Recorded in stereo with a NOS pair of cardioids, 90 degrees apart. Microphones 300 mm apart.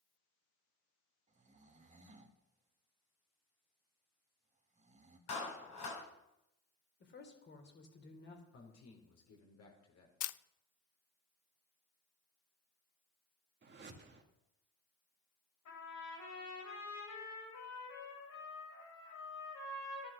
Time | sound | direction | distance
1.3 | snoring | 25° right | 2 m
5.3 | a clap | 65° left | 6 m
7.0 | a woman speaking | 35° left | 4 m
8.5 | a man speaking | 55° left | 4.5 m
10.2 | a camera shutter | 55° left | 0.6 m
13.6 | a whoosh | 35° right | 2 m
15.7 | a trumpet | 65° left | 7 m